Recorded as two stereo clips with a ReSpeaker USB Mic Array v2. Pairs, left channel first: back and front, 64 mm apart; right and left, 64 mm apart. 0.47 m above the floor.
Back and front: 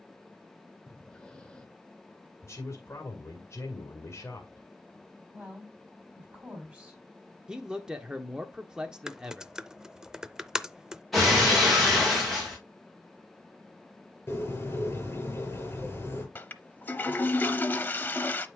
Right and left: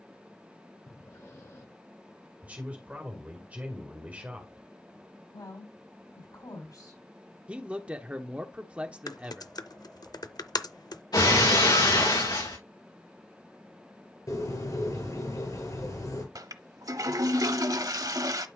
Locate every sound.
0.9 s breathing: 110° right, 1.7 m
2.4 s a man speaking: 150° left, 2 m
5.3 s a woman speaking: 75° right, 4 m
7.5 s a man speaking: 55° left, 0.9 m
9.1 s typing on a keyboard: 80° right, 0.5 m
11.1 s breaking glass: 90° right, 4 m
14.3 s a bird: 125° right, 4.5 m
16.4 s a toilet flushing: 120° left, 0.7 m